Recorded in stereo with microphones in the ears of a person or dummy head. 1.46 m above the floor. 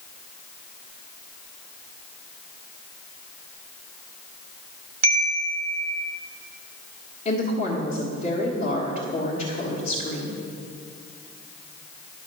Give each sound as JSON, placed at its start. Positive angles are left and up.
{"t": 5.0, "sound": "a chime", "side_deg": -40, "distance_m": 0.8}
{"t": 7.2, "sound": "a woman speaking", "side_deg": 40, "distance_m": 1.6}